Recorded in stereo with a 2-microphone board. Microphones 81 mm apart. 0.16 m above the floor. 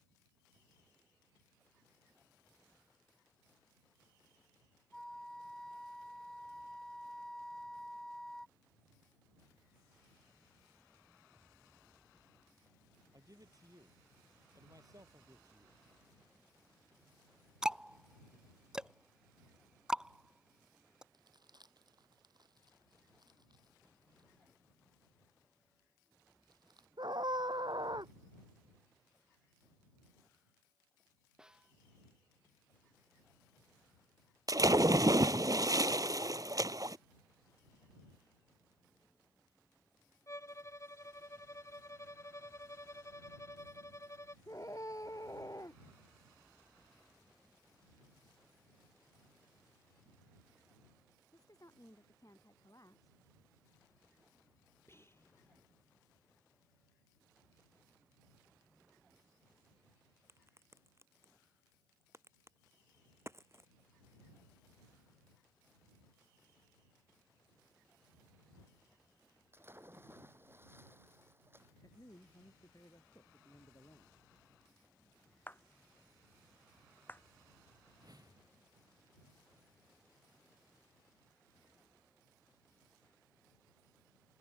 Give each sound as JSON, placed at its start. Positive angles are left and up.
{"t": 4.9, "sound": "a flute", "side_deg": 5}
{"t": 13.1, "sound": "a man speaking", "side_deg": -50}
{"t": 17.6, "sound": "ticking", "side_deg": -10}
{"t": 21.1, "sound": "crumpling", "side_deg": -60}
{"t": 27.0, "sound": "a scream", "side_deg": -65}
{"t": 31.4, "sound": "a snare drum", "side_deg": -10}
{"t": 34.5, "sound": "a splash", "side_deg": -50}
{"t": 40.3, "sound": "a violin", "side_deg": 40}
{"t": 44.5, "sound": "a scream", "side_deg": 45}
{"t": 51.3, "sound": "a woman speaking", "side_deg": 50}
{"t": 54.9, "sound": "whispering", "side_deg": 30}
{"t": 60.3, "sound": "a crack", "side_deg": -35}
{"t": 69.5, "sound": "a splash", "side_deg": -30}
{"t": 71.8, "sound": "a man speaking", "side_deg": 50}
{"t": 75.5, "sound": "a clap", "side_deg": 25}
{"t": 78.0, "sound": "a whoosh", "side_deg": -55}